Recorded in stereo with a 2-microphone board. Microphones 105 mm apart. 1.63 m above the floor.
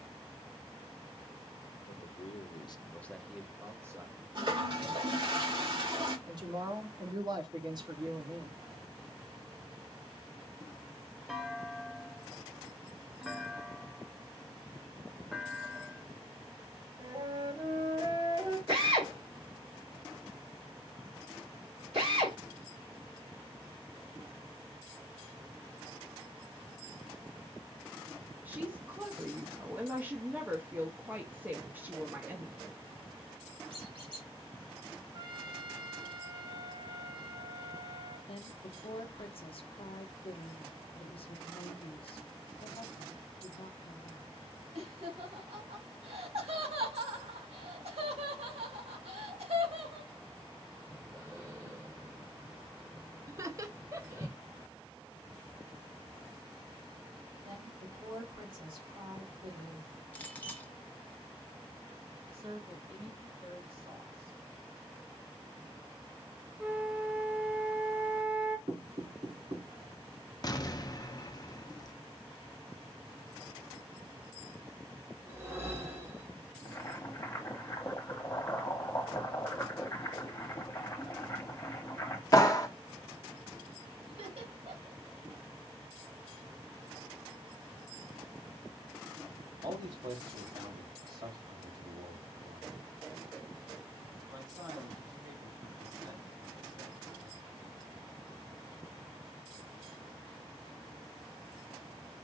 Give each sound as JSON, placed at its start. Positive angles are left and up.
{"t": 1.9, "sound": "a man speaking", "side_deg": 85, "distance_m": 0.9}
{"t": 4.3, "sound": "a toilet flushing", "side_deg": -55, "distance_m": 1.5}
{"t": 6.3, "sound": "a woman speaking", "side_deg": -45, "distance_m": 1.0}
{"t": 11.3, "sound": "a clunk", "side_deg": -5, "distance_m": 0.6}
{"t": 17.0, "sound": "a flute", "side_deg": -40, "distance_m": 2.0}
{"t": 18.7, "sound": "a drill", "side_deg": -65, "distance_m": 2.0}
{"t": 28.4, "sound": "a woman speaking", "side_deg": -15, "distance_m": 0.7}
{"t": 33.7, "sound": "a squeak", "side_deg": -65, "distance_m": 1.9}
{"t": 35.1, "sound": "a trumpet", "side_deg": -45, "distance_m": 0.8}
{"t": 38.3, "sound": "a woman speaking", "side_deg": 65, "distance_m": 0.7}
{"t": 44.8, "sound": "laughter", "side_deg": -85, "distance_m": 1.8}
{"t": 50.9, "sound": "breathing", "side_deg": -25, "distance_m": 1.4}
{"t": 53.3, "sound": "laughter", "side_deg": -30, "distance_m": 0.7}
{"t": 57.5, "sound": "a woman speaking", "side_deg": -55, "distance_m": 3.0}
{"t": 60.1, "sound": "a clink", "side_deg": 15, "distance_m": 0.8}
{"t": 62.3, "sound": "a woman speaking", "side_deg": -65, "distance_m": 2.0}
{"t": 66.6, "sound": "a flute", "side_deg": -15, "distance_m": 0.8}
{"t": 68.7, "sound": "knocking", "side_deg": -70, "distance_m": 2.5}
{"t": 70.4, "sound": "an explosion", "side_deg": 40, "distance_m": 0.5}
{"t": 75.3, "sound": "a whoosh", "side_deg": -25, "distance_m": 1.4}
{"t": 76.7, "sound": "boiling", "side_deg": 30, "distance_m": 1.1}
{"t": 82.3, "sound": "a clap", "side_deg": 35, "distance_m": 0.7}
{"t": 84.1, "sound": "laughter", "side_deg": -65, "distance_m": 2.0}
{"t": 89.6, "sound": "a man speaking", "side_deg": -50, "distance_m": 2.5}
{"t": 94.3, "sound": "a man speaking", "side_deg": -40, "distance_m": 2.0}